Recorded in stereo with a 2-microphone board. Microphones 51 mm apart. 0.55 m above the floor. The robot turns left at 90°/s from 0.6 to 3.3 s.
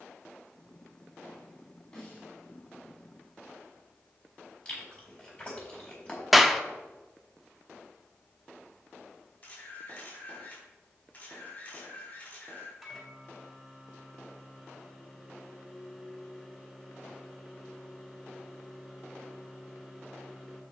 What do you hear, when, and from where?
1.9 s a snare drum: 165° left, 3.5 m; by 2.3 s 135° left, 3.5 m
4.7 s chewing: 25° left (ahead or behind), 4 m
6.3 s a clap: centre (ahead or behind), 0.6 m
9.4 s a camera shutter: 35° left (ahead or behind), 3.5 m
12.8 s a microwave: centre (ahead or behind), 2.5 m